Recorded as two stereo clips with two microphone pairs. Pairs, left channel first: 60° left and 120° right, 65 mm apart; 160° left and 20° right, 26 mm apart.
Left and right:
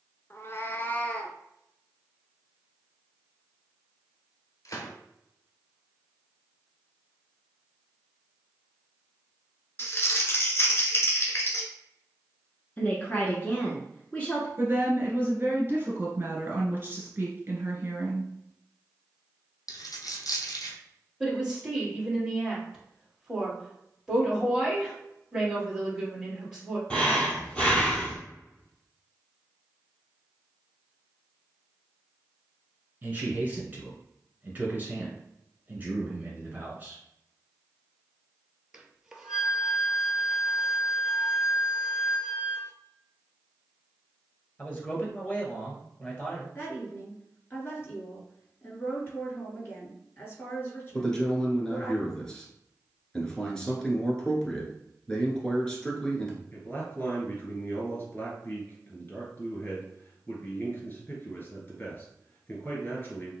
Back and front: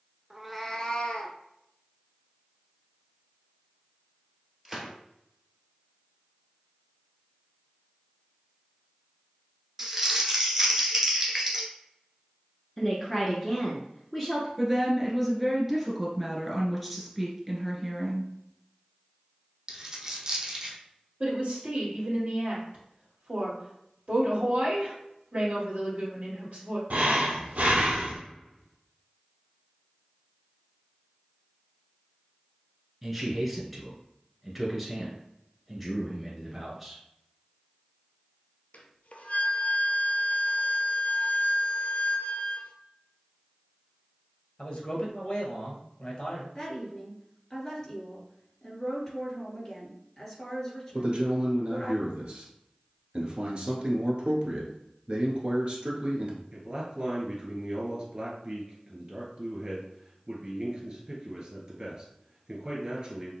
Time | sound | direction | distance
0.3 | a cat meowing | 40° left | 0.6 m
4.7 | a gunshot | 60° left | 1.2 m
9.8 | crumpling | 45° left | 1.3 m
12.8 | a woman speaking | 95° left | 1.1 m
14.6 | a woman speaking | 105° right | 1.9 m
19.7 | a dropped coin | 40° left | 1.1 m
21.2 | a woman speaking | 40° right | 2.5 m
26.9 | breathing | 15° right | 1.3 m
33.0 | a man speaking | 105° right | 1.7 m
38.7 | a flute | 155° left | 0.7 m
44.6 | a man speaking | 115° left | 1.9 m
46.5 | a woman speaking | 95° left | 2 m
50.9 | a man speaking | 10° right | 1.6 m
56.5 | a man speaking | 15° left | 1.8 m